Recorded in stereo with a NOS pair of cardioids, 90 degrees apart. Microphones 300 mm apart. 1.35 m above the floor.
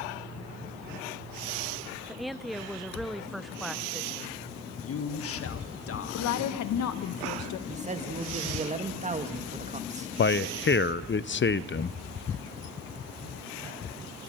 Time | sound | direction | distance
2.1 | a woman speaking | straight ahead | 0.7 m
4.8 | a man speaking | 50° left | 1.8 m
6.1 | a woman speaking | 65° left | 1.1 m
7.7 | a man speaking | 25° right | 1.9 m
10.2 | a man speaking | 40° left | 0.5 m